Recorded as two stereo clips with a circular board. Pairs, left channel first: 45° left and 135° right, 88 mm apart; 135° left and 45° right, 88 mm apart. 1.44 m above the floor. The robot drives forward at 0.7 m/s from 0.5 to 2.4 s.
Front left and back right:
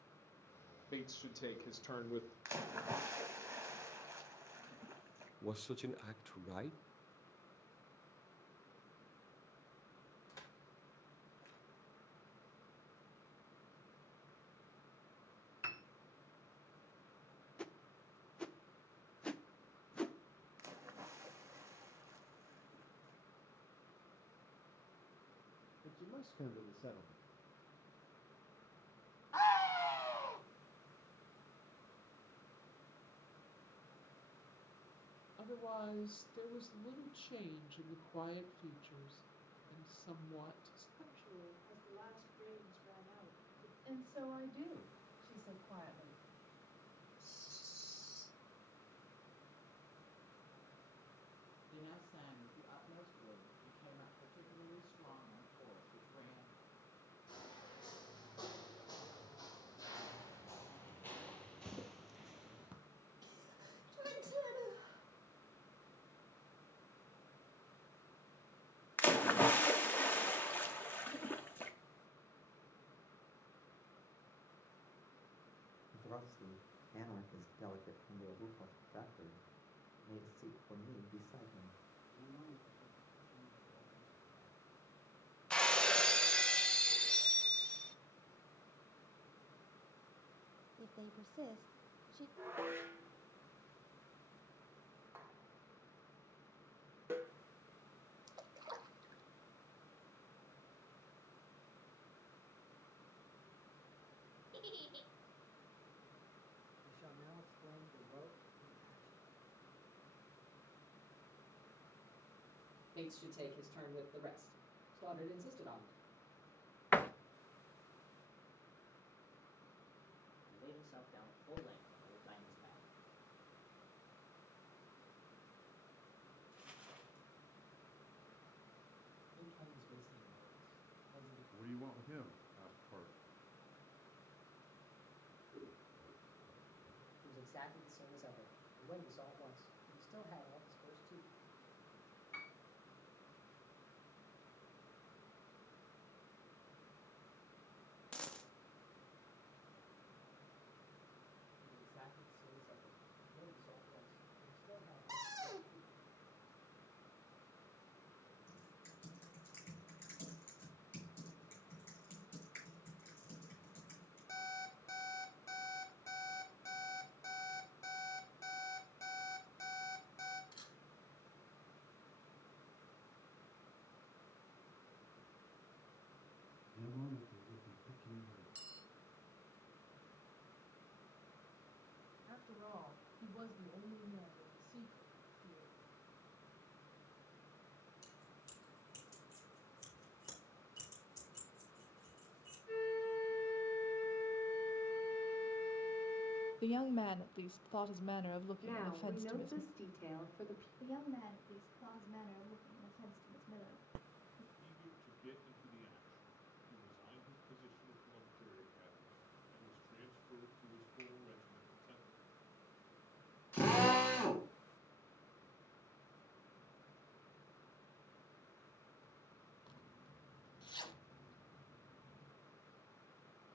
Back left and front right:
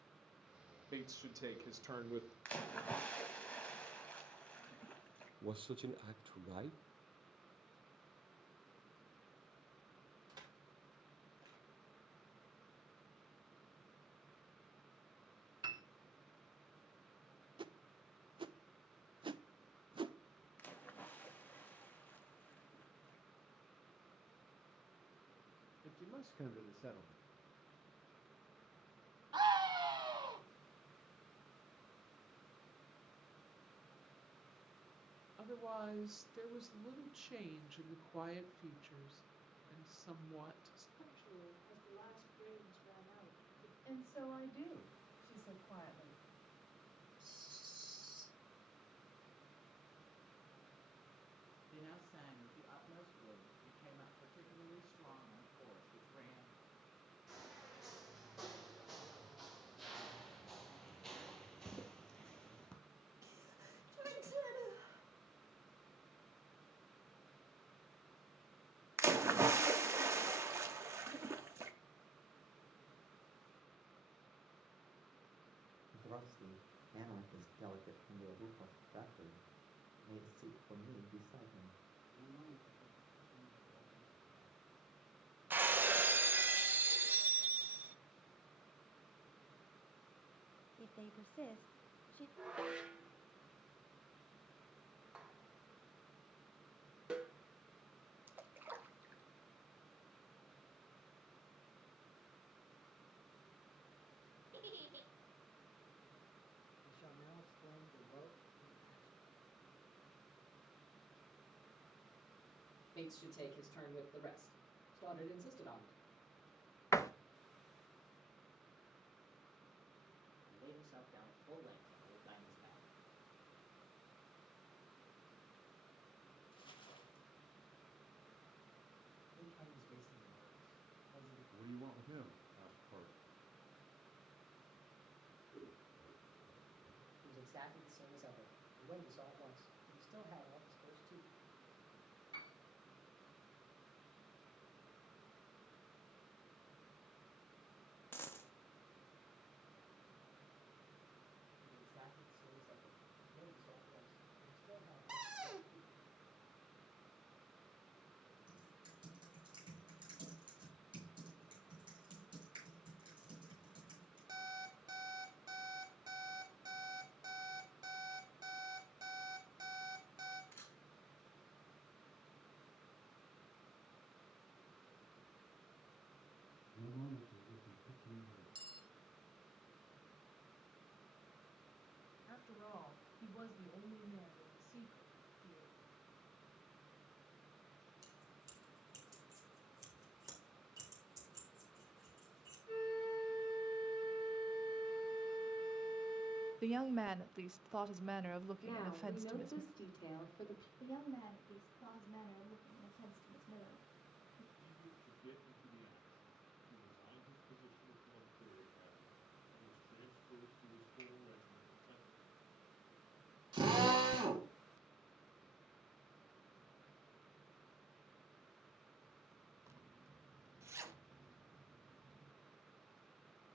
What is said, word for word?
Bates should take his turn with. Was such an act right? But you must come to the settlement. Otherwise, there was little change in the quiet features, and somewhat special as the last rage ran out. And so I do, she said quietly. Lena sang with the utmost will and came out particularly strong on a chorus which ran. Brodsky, handling his delicate finger Bukov battery, made a seat for me beside him. If they persist, she... I shall now explain the rope in action. Bates should take his turn with the rest. Stoddard insisted on it. He laid himself down at full length on old Dinah's back. I think Honey was wasting words. Wasn't it? What do you want with him? asked Carter. He was exactly the same as ever. And Wendy saw at once that he still had all his first teeth. He was exactly the same as ever. And Wendy saw at once that he still had all his first teeth. After all, he was the only man with the secret of fear. The young man, at least, thought his manner of looking now, in a fence to Miss this detail for the, the young man, at least, thought his manner of looking in a fence to Miss Miller. Eager to get into the action, he resigned his position at the artillery academy and was transferred to his former regiment at Temple.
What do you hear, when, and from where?
0.9 s a man speaking: straight ahead, 1.8 m; by 2.4 s 5° left, 0.8 m
2.5 s a splash: 165° right, 1.5 m
5.4 s a man speaking: 45° right, 0.6 m
10.3 s crushing: 10° right, 3 m
15.6 s a piano: 75° right, 1.2 m
17.6 s a whoosh: 35° right, 0.5 m
20.6 s a splash: 170° right, 1.0 m
25.8 s a man speaking: 50° left, 0.9 m
29.3 s a scream: 15° right, 1.2 m
35.4 s a woman speaking: 40° left, 1.4 m
41.0 s a woman speaking: 155° left, 5 m
43.9 s a woman speaking: 175° right, 5.5 m
47.2 s a rattle: 20° right, 4 m
51.7 s a woman speaking: 50° left, 1.9 m
57.3 s footsteps: 40° left, 3 m; by 62.8 s 170° right, 1.5 m
63.2 s a sneeze: 100° right, 1.4 m
69.0 s a splash: 10° right, 1.1 m
75.9 s a man speaking: 10° right, 1.4 m
82.1 s a man speaking: straight ahead, 7 m
85.5 s breaking glass: 15° right, 0.5 m
90.8 s a woman speaking: 155° right, 0.6 m
92.4 s dishes clattering: 110° right, 0.7 m
98.3 s a splash: 110° right, 0.7 m
104.5 s a giggle: 110° right, 1.0 m
106.8 s a man speaking: 165° left, 1.9 m
112.9 s a man speaking: straight behind, 3.5 m
116.9 s a door slam: 100° left, 0.7 m
120.5 s a man speaking: 5° right, 3 m
126.5 s crumpling: 150° left, 1.5 m
129.3 s a man speaking: 145° right, 2.5 m
131.5 s a man speaking: 65° right, 1.0 m
135.5 s scissors: 175° right, 5.5 m
137.2 s a man speaking: 5° right, 2.5 m
142.3 s a piano: 20° right, 3.5 m
148.1 s a dropped coin: 110° left, 0.9 m
151.6 s a man speaking: 25° right, 7 m
155.1 s a cupboard door: 120° right, 1.3 m
158.5 s typing on a keyboard: 20° right, 7.5 m
164.3 s an alarm clock: 5° right, 1.8 m
170.5 s a camera shutter: 70° left, 1.9 m
176.7 s a man speaking: 140° left, 4.5 m
178.6 s a bell: 60° right, 1.4 m
182.3 s a woman speaking: 170° right, 2.5 m
188.0 s keys jangling: straight ahead, 3.5 m
192.7 s a flute: 25° right, 6.5 m
196.6 s a woman speaking: 40° left, 0.5 m
198.6 s a woman speaking: 110° left, 2.5 m
200.8 s a woman speaking: 100° left, 2 m
204.6 s a man speaking: 135° left, 2.5 m
211.0 s a finger snap: 105° left, 2 m
213.5 s a drill: 20° right, 3 m
219.7 s a zipper: 15° left, 0.9 m